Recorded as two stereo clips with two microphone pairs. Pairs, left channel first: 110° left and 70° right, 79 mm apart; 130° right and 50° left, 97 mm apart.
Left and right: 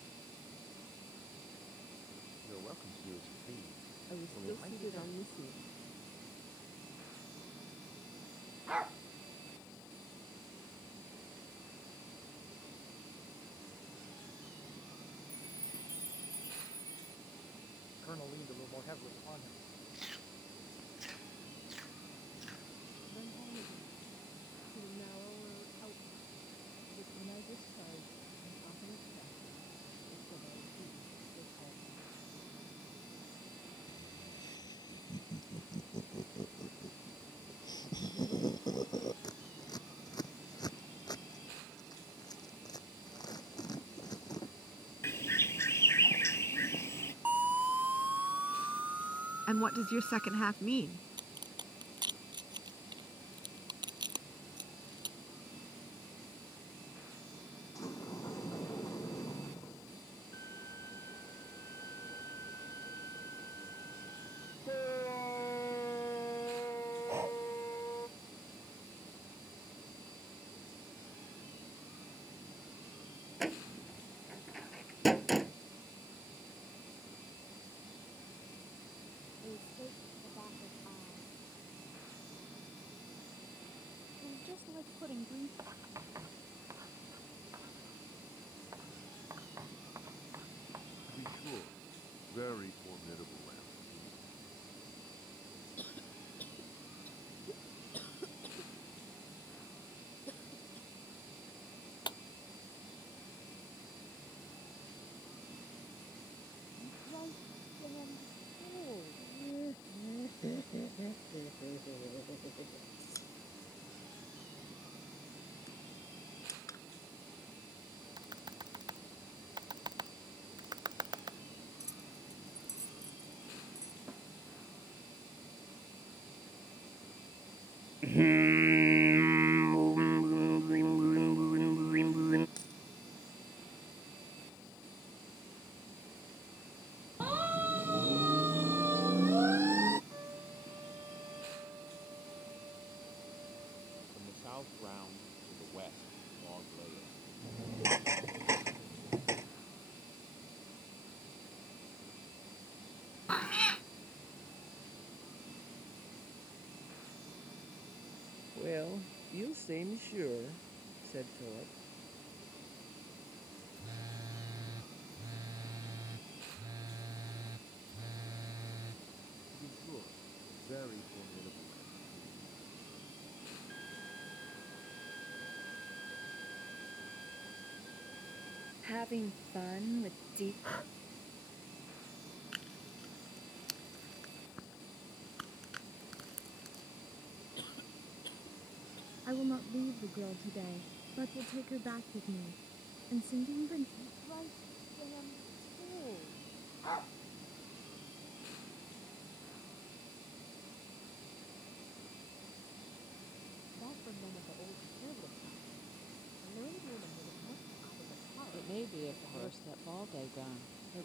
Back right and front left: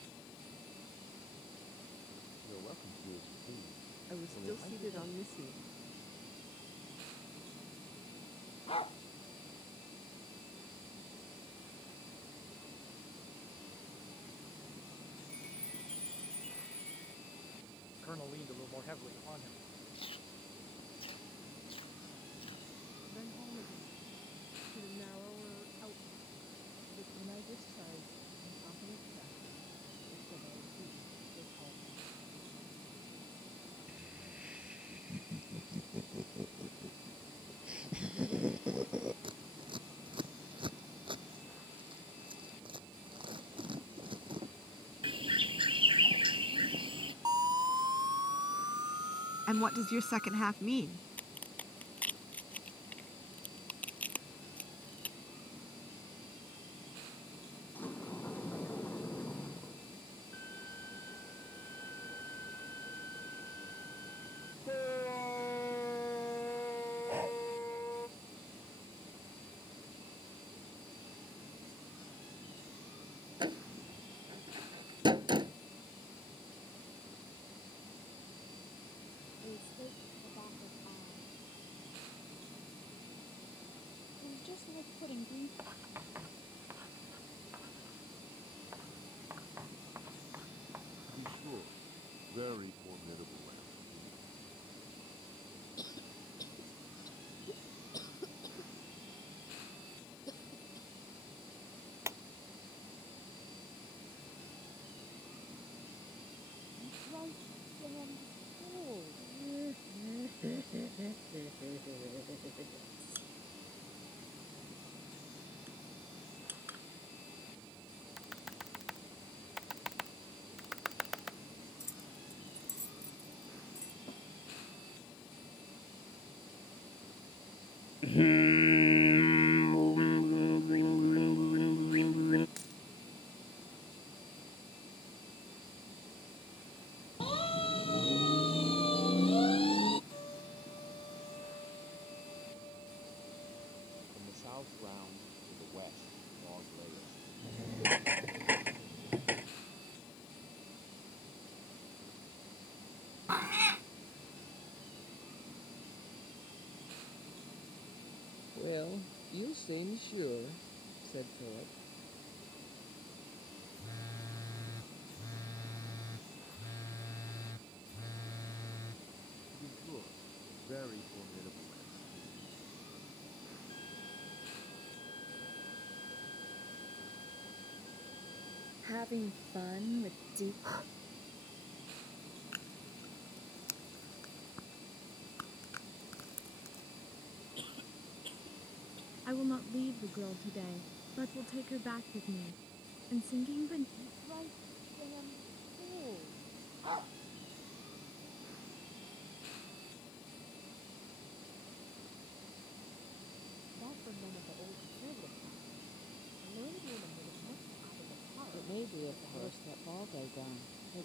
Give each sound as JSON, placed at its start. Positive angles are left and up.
{"t": 2.4, "sound": "a man speaking", "azimuth_deg": -155}
{"t": 4.1, "sound": "a woman speaking", "azimuth_deg": 135}
{"t": 8.7, "sound": "a dog barking", "azimuth_deg": -145}
{"t": 15.3, "sound": "a chime", "azimuth_deg": 150}
{"t": 18.0, "sound": "a man speaking", "azimuth_deg": 155}
{"t": 19.9, "sound": "chewing", "azimuth_deg": -155}
{"t": 23.1, "sound": "a woman speaking", "azimuth_deg": 150}
{"t": 27.2, "sound": "a woman speaking", "azimuth_deg": 105}
{"t": 33.9, "sound": "laughter", "azimuth_deg": 125}
{"t": 39.2, "sound": "scissors", "azimuth_deg": 80}
{"t": 45.0, "sound": "a bird", "azimuth_deg": 60}
{"t": 47.2, "sound": "a siren", "azimuth_deg": 0}
{"t": 49.5, "sound": "a woman speaking", "azimuth_deg": 150}
{"t": 51.2, "sound": "a crack", "azimuth_deg": -55}
{"t": 57.8, "sound": "a sliding door", "azimuth_deg": 160}
{"t": 60.3, "sound": "a violin", "azimuth_deg": 160}
{"t": 64.7, "sound": "a shout", "azimuth_deg": 165}
{"t": 67.1, "sound": "breathing", "azimuth_deg": -15}
{"t": 73.4, "sound": "a door slam", "azimuth_deg": 25}
{"t": 79.4, "sound": "a woman speaking", "azimuth_deg": -170}
{"t": 84.2, "sound": "a woman speaking", "azimuth_deg": -135}
{"t": 85.6, "sound": "writing", "azimuth_deg": -15}
{"t": 91.1, "sound": "a man speaking", "azimuth_deg": 75}
{"t": 95.8, "sound": "a cough", "azimuth_deg": 180}
{"t": 102.1, "sound": "a clap", "azimuth_deg": 110}
{"t": 106.8, "sound": "a woman speaking", "azimuth_deg": 115}
{"t": 109.2, "sound": "laughter", "azimuth_deg": 110}
{"t": 113.0, "sound": "a pop", "azimuth_deg": 105}
{"t": 118.2, "sound": "typing on a keyboard", "azimuth_deg": -40}
{"t": 121.8, "sound": "keys jangling", "azimuth_deg": -80}
{"t": 124.1, "sound": "a snare drum", "azimuth_deg": -135}
{"t": 128.0, "sound": "singing", "azimuth_deg": -125}
{"t": 132.6, "sound": "a dropped coin", "azimuth_deg": 140}
{"t": 137.2, "sound": "a siren", "azimuth_deg": -135}
{"t": 140.1, "sound": "a trumpet", "azimuth_deg": -110}
{"t": 144.2, "sound": "a man speaking", "azimuth_deg": 5}
{"t": 147.4, "sound": "dishes clattering", "azimuth_deg": -20}
{"t": 153.3, "sound": "a cat meowing", "azimuth_deg": 65}
{"t": 158.6, "sound": "a woman speaking", "azimuth_deg": -125}
{"t": 163.8, "sound": "a phone buzzing", "azimuth_deg": -85}
{"t": 169.5, "sound": "a man speaking", "azimuth_deg": 155}
{"t": 173.7, "sound": "a violin", "azimuth_deg": -160}
{"t": 178.8, "sound": "a woman speaking", "azimuth_deg": 5}
{"t": 180.6, "sound": "breathing", "azimuth_deg": 50}
{"t": 182.5, "sound": "tearing paper", "azimuth_deg": -170}
{"t": 187.6, "sound": "a cough", "azimuth_deg": 80}
{"t": 189.2, "sound": "a woman speaking", "azimuth_deg": -35}
{"t": 193.9, "sound": "a woman speaking", "azimuth_deg": 90}
{"t": 196.8, "sound": "a dog barking", "azimuth_deg": 80}
{"t": 203.7, "sound": "a woman speaking", "azimuth_deg": 85}
{"t": 208.5, "sound": "a woman speaking", "azimuth_deg": -165}